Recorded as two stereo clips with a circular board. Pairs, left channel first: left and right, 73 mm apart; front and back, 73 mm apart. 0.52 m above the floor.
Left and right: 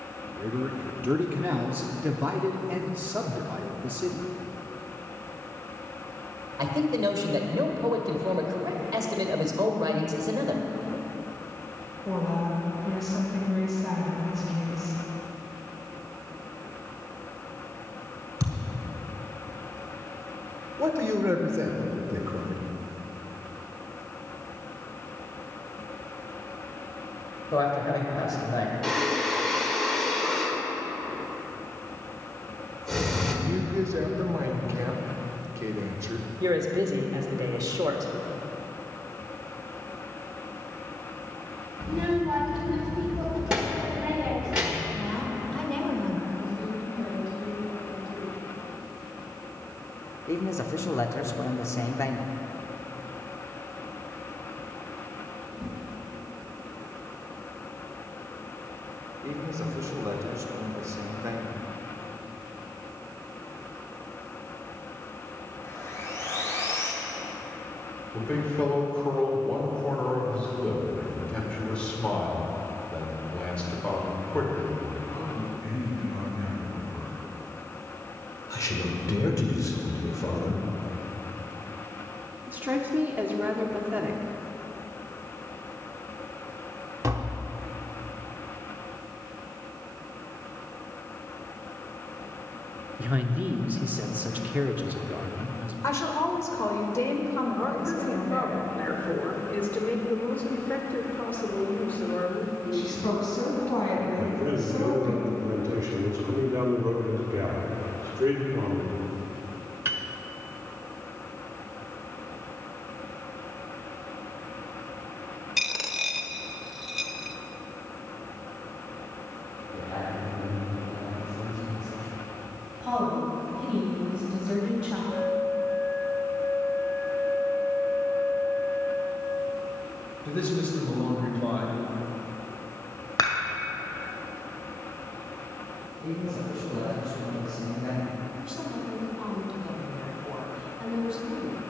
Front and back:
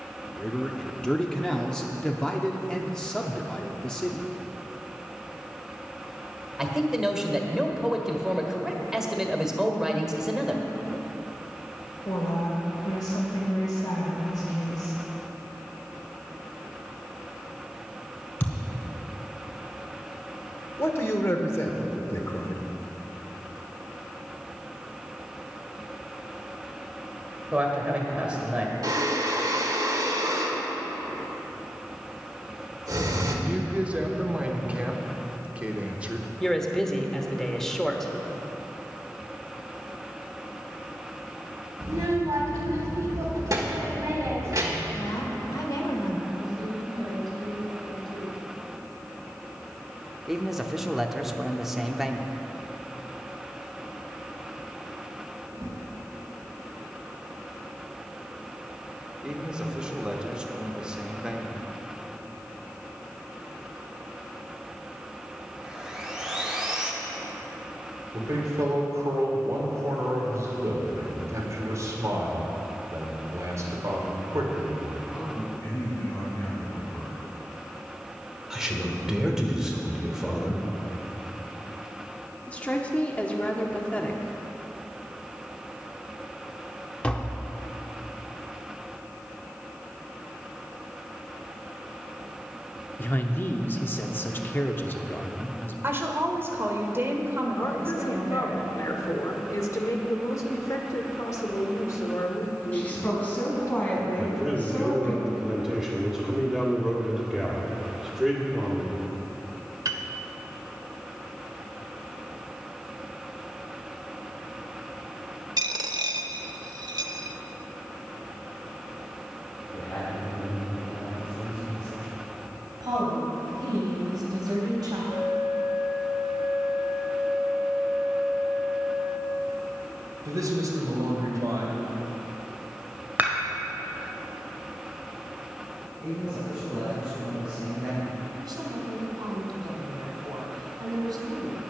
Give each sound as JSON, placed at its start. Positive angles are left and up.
{"t": 0.3, "sound": "a man speaking", "azimuth_deg": -70, "distance_m": 0.7}
{"t": 6.6, "sound": "a man speaking", "azimuth_deg": -100, "distance_m": 1.5}
{"t": 12.1, "sound": "a woman speaking", "azimuth_deg": 0, "distance_m": 2.5}
{"t": 18.4, "sound": "a thud", "azimuth_deg": -55, "distance_m": 2.0}
{"t": 20.8, "sound": "a man speaking", "azimuth_deg": -50, "distance_m": 1.2}
{"t": 27.5, "sound": "a man speaking", "azimuth_deg": 105, "distance_m": 1.9}
{"t": 28.8, "sound": "breathing", "azimuth_deg": 175, "distance_m": 1.3}
{"t": 33.5, "sound": "a man speaking", "azimuth_deg": -115, "distance_m": 1.0}
{"t": 36.4, "sound": "a man speaking", "azimuth_deg": -85, "distance_m": 1.2}
{"t": 41.8, "sound": "a child speaking", "azimuth_deg": -165, "distance_m": 1.4}
{"t": 44.9, "sound": "a woman speaking", "azimuth_deg": 10, "distance_m": 1.9}
{"t": 46.3, "sound": "a woman speaking", "azimuth_deg": 170, "distance_m": 4.0}
{"t": 50.3, "sound": "a man speaking", "azimuth_deg": 100, "distance_m": 0.8}
{"t": 55.5, "sound": "a whoosh", "azimuth_deg": 170, "distance_m": 1.8}
{"t": 59.2, "sound": "a man speaking", "azimuth_deg": -110, "distance_m": 1.2}
{"t": 65.6, "sound": "sawing", "azimuth_deg": 105, "distance_m": 1.6}
{"t": 68.1, "sound": "a man speaking", "azimuth_deg": 160, "distance_m": 2.0}
{"t": 75.1, "sound": "a man speaking", "azimuth_deg": 65, "distance_m": 3.5}
{"t": 78.5, "sound": "a man speaking", "azimuth_deg": 100, "distance_m": 1.8}
{"t": 82.5, "sound": "a woman speaking", "azimuth_deg": -55, "distance_m": 1.0}
{"t": 87.0, "sound": "tapping", "azimuth_deg": -70, "distance_m": 0.7}
{"t": 93.0, "sound": "a man speaking", "azimuth_deg": -40, "distance_m": 0.8}
{"t": 95.8, "sound": "a woman speaking", "azimuth_deg": 130, "distance_m": 1.4}
{"t": 97.6, "sound": "a woman speaking", "azimuth_deg": 30, "distance_m": 1.4}
{"t": 102.7, "sound": "a woman speaking", "azimuth_deg": 70, "distance_m": 3.5}
{"t": 104.2, "sound": "a man speaking", "azimuth_deg": -90, "distance_m": 1.6}
{"t": 109.8, "sound": "a piano", "azimuth_deg": -145, "distance_m": 0.7}
{"t": 115.6, "sound": "a dropped coin", "azimuth_deg": -175, "distance_m": 0.7}
{"t": 119.7, "sound": "a man speaking", "azimuth_deg": 50, "distance_m": 3.5}
{"t": 122.8, "sound": "a woman speaking", "azimuth_deg": -175, "distance_m": 3.5}
{"t": 125.1, "sound": "a flute", "azimuth_deg": 15, "distance_m": 3.0}
{"t": 130.2, "sound": "a man speaking", "azimuth_deg": 155, "distance_m": 2.5}
{"t": 133.2, "sound": "dishes clattering", "azimuth_deg": 115, "distance_m": 1.5}
{"t": 136.0, "sound": "a man speaking", "azimuth_deg": 100, "distance_m": 3.5}
{"t": 138.4, "sound": "a woman speaking", "azimuth_deg": -170, "distance_m": 3.0}